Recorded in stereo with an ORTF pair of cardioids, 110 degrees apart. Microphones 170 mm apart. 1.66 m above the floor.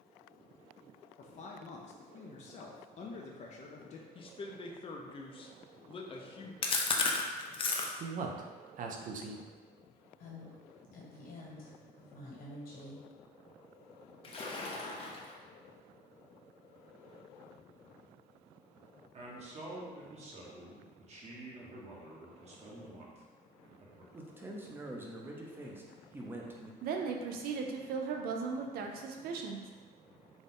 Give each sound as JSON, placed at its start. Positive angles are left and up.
{"t": 1.2, "sound": "a man speaking", "azimuth_deg": 45, "distance_m": 0.5}
{"t": 4.2, "sound": "a man speaking", "azimuth_deg": 35, "distance_m": 0.6}
{"t": 6.6, "sound": "chewing", "azimuth_deg": 30, "distance_m": 0.5}
{"t": 8.0, "sound": "a man speaking", "azimuth_deg": -55, "distance_m": 0.6}
{"t": 10.2, "sound": "a woman speaking", "azimuth_deg": 60, "distance_m": 1.6}
{"t": 14.2, "sound": "a splash", "azimuth_deg": 35, "distance_m": 0.7}
{"t": 19.1, "sound": "a man speaking", "azimuth_deg": -40, "distance_m": 1.2}
{"t": 24.1, "sound": "a man speaking", "azimuth_deg": -15, "distance_m": 0.7}
{"t": 26.8, "sound": "a woman speaking", "azimuth_deg": -70, "distance_m": 0.6}